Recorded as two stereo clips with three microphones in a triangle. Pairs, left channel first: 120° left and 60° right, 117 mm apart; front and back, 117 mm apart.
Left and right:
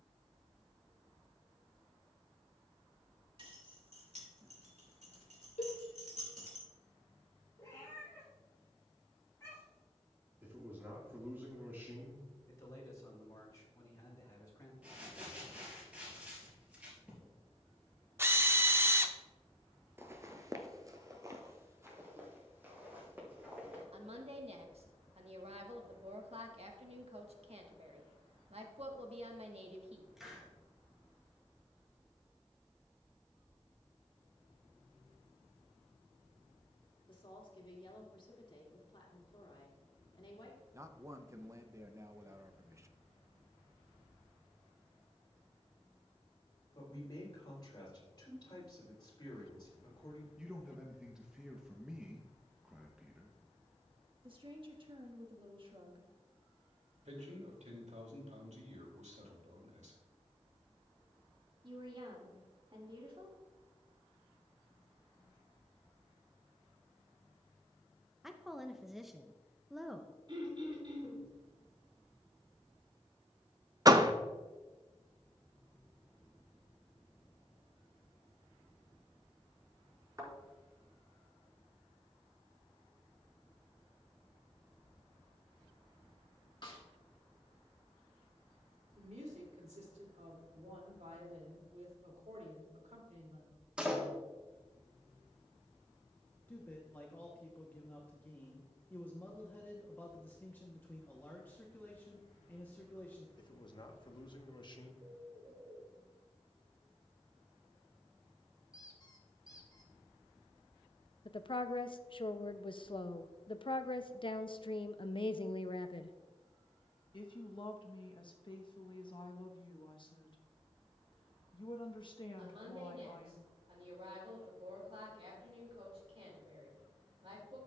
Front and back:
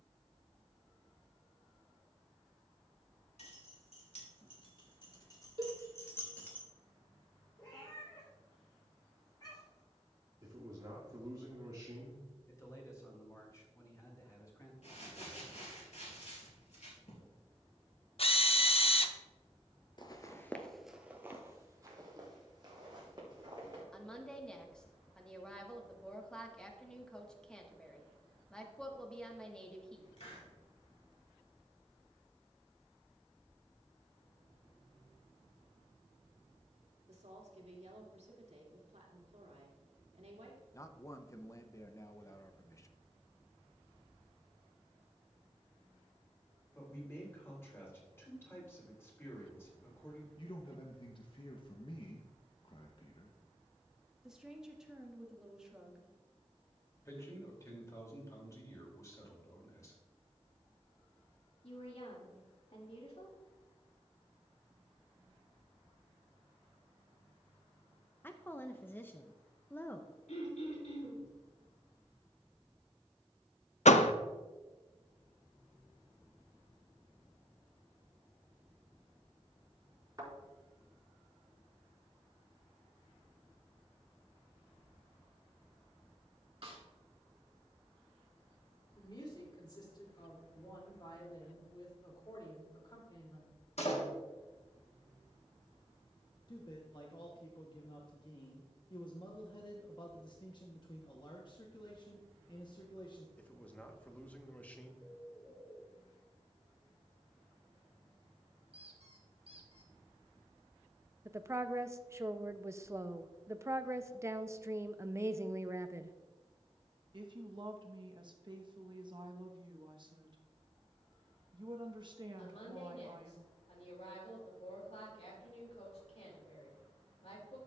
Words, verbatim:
If it was not for losing the machine, it delayed us on the march when he had to have his cramp. On Monday next, on the arrival of the four o'clock afternoon coach to Canterbury, my foot will be on my native heath. The salts give a yellow precipitate with platinum fluoride and a white... Not one can land there now without our permission. But we may contrast two types of experience according... You don't have anything to fear from me, cried Peter. The stranger turned with a little shrug. Pension of ten thousand pounds a year was settled on us. You were young and beautiful? I call in a physician. Lo. The music consisted of one violin with accordion accompaniment. Stupid, like all people given up to gain, he was muddle-headed about the distinction between a large circulation and a circulation. If it was not for losing the machine... But the progress shoreward was slow. The progress downstream amazingly rapid. If you loved me as faithfully as I love you, I said, you would understand why I... On the arrival of the four o'clock afternoon coach to Canterbury, my foot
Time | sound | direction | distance
3.4 | keys jangling | 20° right | 2.5 m
5.6 | a cowbell | 130° left | 1.9 m
7.6 | a cat meowing | 55° left | 4.5 m
10.4 | a man speaking | 130° right | 1.7 m
12.5 | a man speaking | 60° left | 3 m
14.8 | crumpling | 15° left | 3.5 m
18.2 | a drill | 5° left | 0.6 m
20.0 | footsteps | 5° right | 1.0 m
23.9 | a woman speaking | 85° right | 1.4 m
30.2 | a hiss | 25° left | 2.5 m
37.1 | a woman speaking | 165° left | 2 m
40.7 | a man speaking | 30° right | 0.6 m
46.8 | a man speaking | 70° left | 3.5 m
50.4 | a man speaking | 20° left | 0.9 m
54.2 | a woman speaking | 95° right | 1.6 m
57.0 | a man speaking | 65° right | 2.5 m
61.6 | a woman speaking | 20° right | 2 m
68.2 | a woman speaking | 25° left | 0.5 m
70.3 | throat clearing | 15° right | 4.5 m
73.8 | a door slam | 5° right | 0.5 m
80.2 | a thud | 125° right | 4.5 m
86.6 | a snare drum | 160° left | 1.6 m
89.0 | a woman speaking | 50° right | 2.5 m
93.8 | a door slam | 20° left | 1.3 m
96.5 | a man speaking | 50° left | 1.0 m
103.4 | a man speaking | 75° left | 1.2 m
105.0 | a bird | 65° right | 1.0 m
108.7 | a squeak | 175° left | 1.3 m
111.2 | a woman speaking | 120° left | 0.5 m
117.1 | a woman speaking | 150° left | 1.0 m
122.4 | a woman speaking | 20° right | 2.5 m